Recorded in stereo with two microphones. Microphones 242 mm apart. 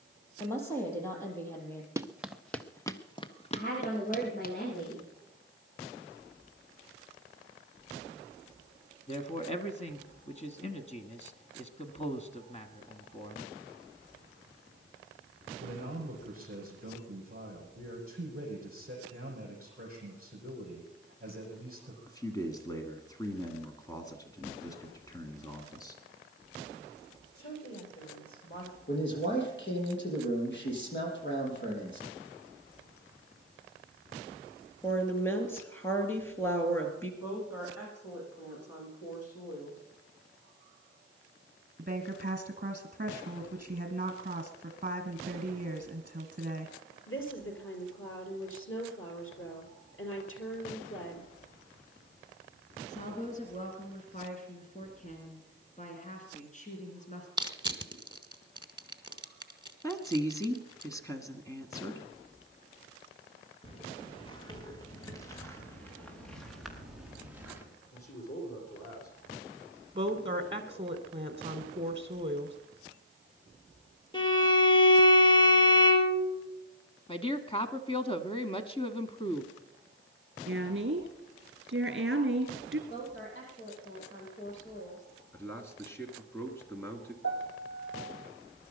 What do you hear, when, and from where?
0.4 s a woman speaking: 10° left (ahead or behind), 5 m
2.0 s running footsteps: 10° right (ahead or behind), 1.0 m; by 4.5 s 40° left (ahead or behind), 1.8 m
3.5 s a woman speaking: 45° left (ahead or behind), 8 m
9.1 s a man speaking: 25° left (ahead or behind), 1.2 m
15.6 s a man speaking: 30° right (ahead or behind), 5.5 m
22.1 s a man speaking: 15° left (ahead or behind), 1.5 m
27.4 s a woman speaking: 65° left (ahead or behind), 8 m
28.9 s a man speaking: 50° left (ahead or behind), 5.5 m
34.8 s a woman speaking: 10° left (ahead or behind), 3 m
37.2 s a woman speaking: 75° left (ahead or behind), 9 m
41.8 s a woman speaking: 35° right (ahead or behind), 1.4 m
47.1 s a woman speaking: 60° left (ahead or behind), 4 m
52.9 s a woman speaking: 30° left (ahead or behind), 2.5 m
57.4 s crushing: 20° right (ahead or behind), 1.3 m
59.8 s a woman speaking: 15° left (ahead or behind), 1.4 m
63.6 s footsteps: 25° left (ahead or behind), 5.5 m; by 67.7 s 10° right (ahead or behind), 4 m
67.9 s a man speaking: 70° left (ahead or behind), 7 m
70.0 s a woman speaking: 25° right (ahead or behind), 1.2 m
74.1 s a violin: 20° left (ahead or behind), 2.5 m
77.1 s a woman speaking: 20° left (ahead or behind), 1.0 m
80.5 s a woman speaking: 50° right (ahead or behind), 2.5 m
82.9 s a woman speaking: 50° left (ahead or behind), 7 m
85.3 s a man speaking: 10° left (ahead or behind), 2 m
87.2 s a piano: 50° left (ahead or behind), 4.5 m